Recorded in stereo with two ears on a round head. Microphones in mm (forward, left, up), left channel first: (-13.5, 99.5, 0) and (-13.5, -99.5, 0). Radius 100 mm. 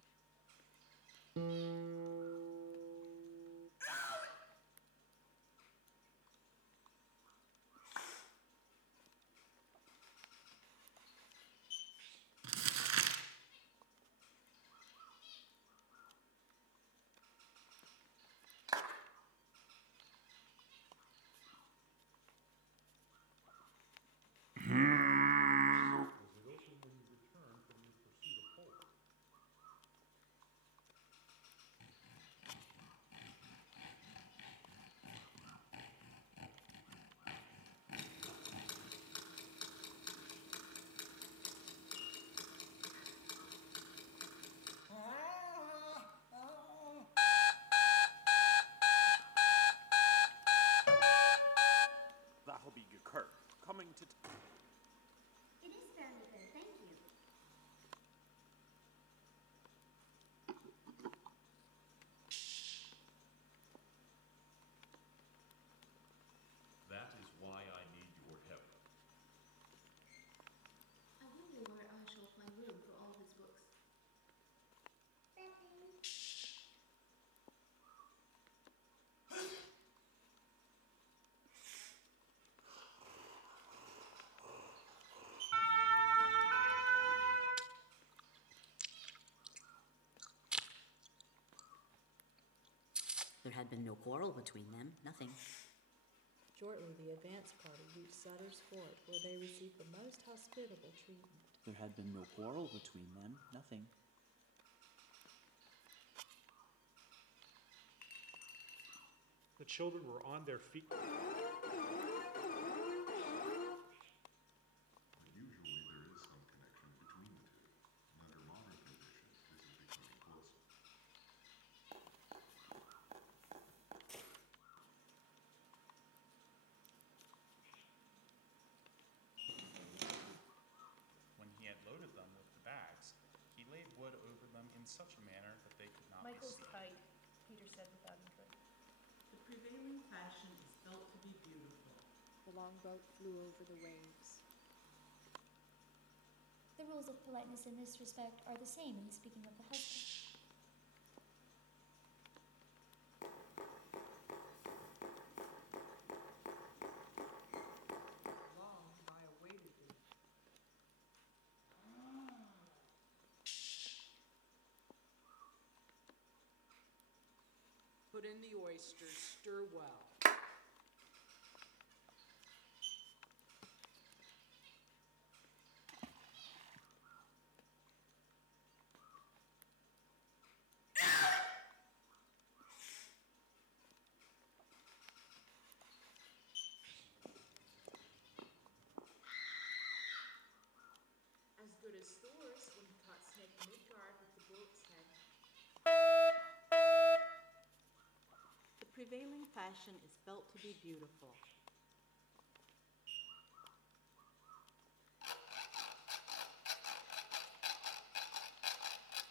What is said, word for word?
To t- it is very good, thank you. That is why I need your help. I wonder where I shall find room for all his books. There had been no quarrel between them, nothing. Shortly, the advance party reached Sutter's Fort, where they received the most hospitable treatment. There had been no quarrel between them, nothing. The children were on their feet. Usually there is some connection between the two, and under modern conditions, this is becoming closer. Loaded them with the bags, he laid wood over them in such a manner that they could not Michael's be seen. Michael's tight, Peter said without interest. The prevailing fashion is felt to be beautiful. The longboat flew over the waves. The rules of politeness in this respect are the same in the speaking of the husband. Put in the oysters, stir well. As good as Thor's when he caught Snake Midgard with the bullock's head. Prevailing fashion is felt to be beautiful.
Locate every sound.
1.4 s a guitar: 60° right (ahead or behind), 0.7 m
3.8 s a scream: 10° left (ahead or behind), 3.5 m
7.9 s a clap: 65° left (ahead or behind), 3.5 m
12.4 s crumpling: 85° right, 2.5 m
18.7 s a clap: 20° right (ahead or behind), 3.5 m
24.6 s singing: 40° right (ahead or behind), 1.4 m
26.2 s a man speaking: 45° right (ahead or behind), 2.5 m
31.8 s sawing: 70° left (ahead or behind), 3 m
37.9 s ticking: 20° left (ahead or behind), 6 m
44.9 s crying: 30° left (ahead or behind), 1.5 m
47.2 s an alarm clock: 70° left (ahead or behind), 0.7 m
50.9 s a piano: 75° left (ahead or behind), 2.5 m
52.5 s a man speaking: 15° right (ahead or behind), 0.9 m
54.2 s a gunshot: 10° right (ahead or behind), 1.5 m
55.6 s a woman speaking: 45° right (ahead or behind), 5 m
60.5 s a rattle: 65° right (ahead or behind), 0.6 m
66.8 s a man speaking: 50° left (ahead or behind), 2.5 m
71.2 s a woman speaking: 65° left (ahead or behind), 7 m
75.4 s a child speaking: 35° right (ahead or behind), 7.5 m
79.3 s a sneeze: 70° left (ahead or behind), 3.5 m
82.6 s breathing: 30° right (ahead or behind), 9 m
85.5 s a siren: 65° right (ahead or behind), 6.5 m; by 87.5 s 60° right (ahead or behind), 8 m
87.6 s chewing: 5° right (ahead or behind), 1.5 m
93.4 s a man speaking: 50° left (ahead or behind), 1.3 m
96.6 s a woman speaking: 30° right (ahead or behind), 2 m
101.7 s a man speaking: 30° right (ahead or behind), 0.9 m
108.0 s a clink: 40° left (ahead or behind), 5.5 m
109.6 s a man speaking: 35° right (ahead or behind), 1.5 m
110.9 s an alarm: 40° left (ahead or behind), 1.7 m
115.1 s a man speaking: 70° left (ahead or behind), 4.5 m
121.9 s dripping: 30° right (ahead or behind), 2 m
124.1 s a gunshot: 5° left (ahead or behind), 5.5 m
129.5 s a crack: 50° right (ahead or behind), 2.5 m
131.4 s a man speaking: 45° right (ahead or behind), 2.5 m
136.2 s a woman speaking: 10° left (ahead or behind), 3.5 m
139.3 s a woman speaking: 55° left (ahead or behind), 8 m
142.5 s a woman speaking: 40° left (ahead or behind), 0.9 m
146.8 s a woman speaking: 30° right (ahead or behind), 2.5 m
153.2 s dripping: 35° left (ahead or behind), 4.5 m
158.4 s a woman speaking: 70° left (ahead or behind), 3 m
161.6 s a blender: 35° left (ahead or behind), 8.5 m
168.1 s a woman speaking: 55° right (ahead or behind), 1.9 m
170.2 s a clap: 35° right (ahead or behind), 0.9 m
175.9 s a splash: 30° right (ahead or behind), 1.0 m
180.9 s a scream: 35° left (ahead or behind), 4.5 m
186.9 s footsteps: 20° right (ahead or behind), 2.5 m; by 189.1 s 80° right, 2.5 m
189.2 s a scream: 65° left (ahead or behind), 4 m
191.6 s a woman speaking: centre (ahead or behind), 7 m
195.9 s a fire alarm: 10° left (ahead or behind), 1.6 m
198.8 s a woman speaking: 5° left (ahead or behind), 1.2 m
205.2 s an alarm clock: 70° left (ahead or behind), 1.9 m